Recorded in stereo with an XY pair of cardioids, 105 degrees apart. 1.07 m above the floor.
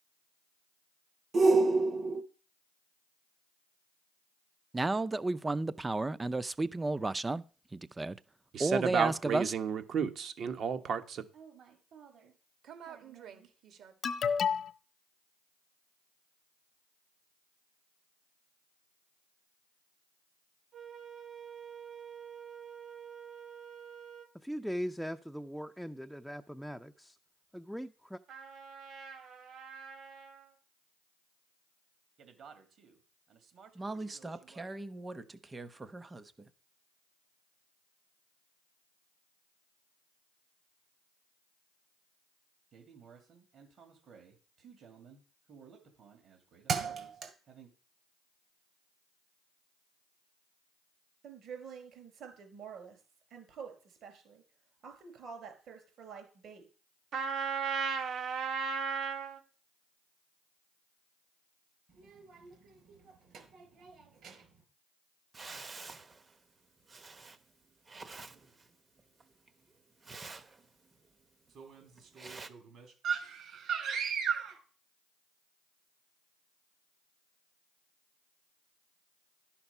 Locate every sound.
1.3 s a shout: 45° right, 1.2 m
4.7 s a man speaking: 20° right, 0.5 m
8.5 s a man speaking: 60° right, 1.2 m
11.3 s a woman speaking: 60° right, 2 m
12.6 s a woman speaking: 65° right, 2 m
14.0 s an alarm: 55° left, 0.9 m
20.7 s a flute: 60° right, 4 m
24.4 s a man speaking: 5° right, 0.5 m
28.3 s a trumpet: 65° right, 3 m
32.2 s a man speaking: 60° right, 2.5 m
33.8 s a woman speaking: 25° right, 1.1 m
42.7 s a man speaking: 60° right, 2.5 m
46.7 s a thud: 55° right, 1.8 m
51.2 s a woman speaking: 60° right, 4.5 m
57.1 s a trumpet: 70° right, 1.6 m
61.9 s a child speaking: 60° right, 4.5 m
65.3 s a whoosh: 30° right, 0.9 m
71.5 s a man speaking: 60° right, 3 m
73.0 s a scream: 65° right, 4.5 m